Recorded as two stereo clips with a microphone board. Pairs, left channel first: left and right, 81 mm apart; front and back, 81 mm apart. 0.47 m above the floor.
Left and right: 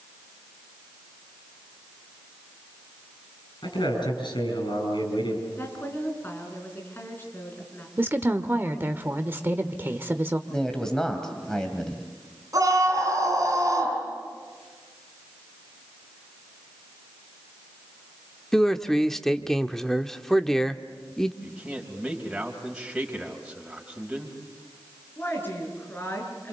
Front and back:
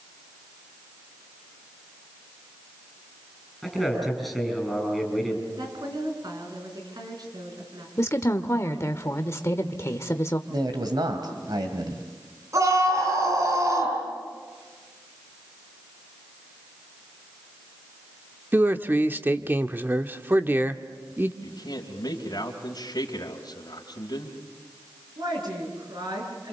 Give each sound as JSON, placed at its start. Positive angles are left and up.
{"t": 3.6, "sound": "a man speaking", "azimuth_deg": 90, "distance_m": 8.0}
{"t": 5.5, "sound": "a woman speaking", "azimuth_deg": 150, "distance_m": 6.0}
{"t": 8.0, "sound": "a woman speaking", "azimuth_deg": -40, "distance_m": 1.1}
{"t": 10.5, "sound": "a man speaking", "azimuth_deg": 170, "distance_m": 2.0}
{"t": 12.5, "sound": "a scream", "azimuth_deg": -135, "distance_m": 10.0}
{"t": 18.5, "sound": "a man speaking", "azimuth_deg": 170, "distance_m": 0.9}
{"t": 21.4, "sound": "a man speaking", "azimuth_deg": -10, "distance_m": 3.5}
{"t": 25.2, "sound": "a woman speaking", "azimuth_deg": 155, "distance_m": 7.5}